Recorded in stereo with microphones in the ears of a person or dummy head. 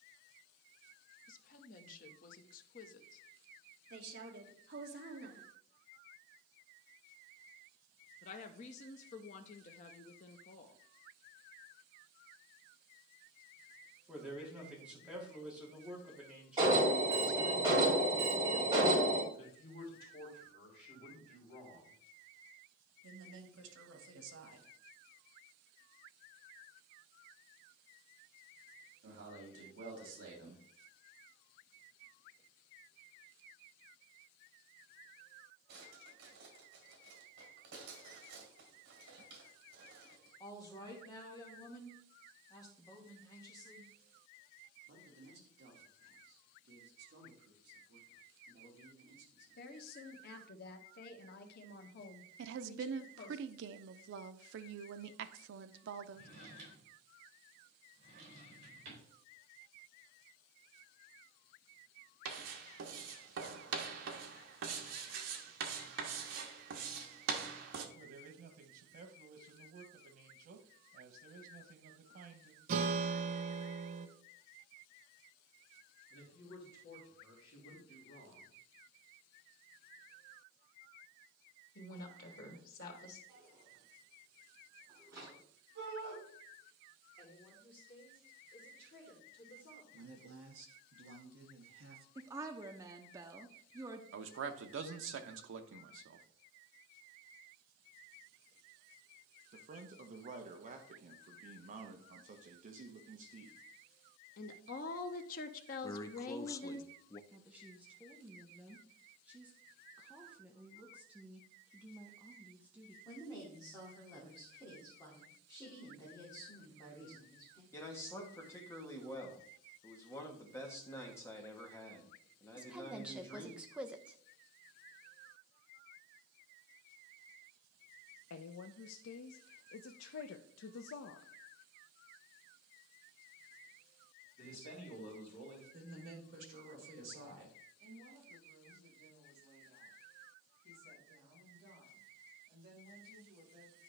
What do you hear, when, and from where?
1.3 s a woman speaking: 50° left (ahead or behind), 0.8 m
3.9 s a woman speaking: 55° right (ahead or behind), 1.6 m
8.2 s a woman speaking: 40° left (ahead or behind), 0.5 m
14.1 s a man speaking: 5° right (ahead or behind), 2 m
16.6 s an alarm: 20° right (ahead or behind), 5 m
19.3 s a man speaking: 45° left (ahead or behind), 3.5 m
23.0 s a woman speaking: 80° right, 1.6 m
29.0 s a man speaking: 75° right (ahead or behind), 2.5 m
35.7 s a drawer: 65° right (ahead or behind), 2.5 m
40.4 s a woman speaking: 20° left (ahead or behind), 2 m
44.9 s a man speaking: 60° right (ahead or behind), 1.8 m
49.6 s a woman speaking: 60° left (ahead or behind), 1.2 m
52.4 s a woman speaking: 75° right (ahead or behind), 0.6 m
56.1 s a drawer: 60° right (ahead or behind), 3.5 m
62.2 s writing: 65° right (ahead or behind), 1.1 m
68.0 s a man speaking: 65° right (ahead or behind), 0.9 m
72.7 s a guitar: 50° right (ahead or behind), 0.7 m
76.1 s a man speaking: 45° left (ahead or behind), 3 m
81.8 s a woman speaking: 60° left (ahead or behind), 1.9 m
83.3 s a drawer: 25° right (ahead or behind), 5 m
85.8 s a shout: 60° right (ahead or behind), 5.5 m
87.2 s a woman speaking: 40° left (ahead or behind), 3.5 m
89.9 s a man speaking: 80° right, 2.5 m
92.2 s a woman speaking: 15° right (ahead or behind), 0.5 m
94.1 s a man speaking: 80° right, 0.8 m
99.5 s a man speaking: 40° right (ahead or behind), 0.9 m
104.4 s a woman speaking: 50° left (ahead or behind), 0.8 m
105.8 s a man speaking: 20° left (ahead or behind), 0.5 m
107.3 s a woman speaking: 5° right (ahead or behind), 1.0 m
113.0 s a woman speaking: 15° left (ahead or behind), 2.5 m
117.7 s a man speaking: 15° left (ahead or behind), 1.4 m
122.5 s a woman speaking: 5° right (ahead or behind), 0.6 m
128.3 s a woman speaking: 85° left, 0.5 m
134.4 s a man speaking: 45° left (ahead or behind), 3.5 m
135.7 s a woman speaking: 50° right (ahead or behind), 3.5 m
137.8 s a woman speaking: 30° right (ahead or behind), 5 m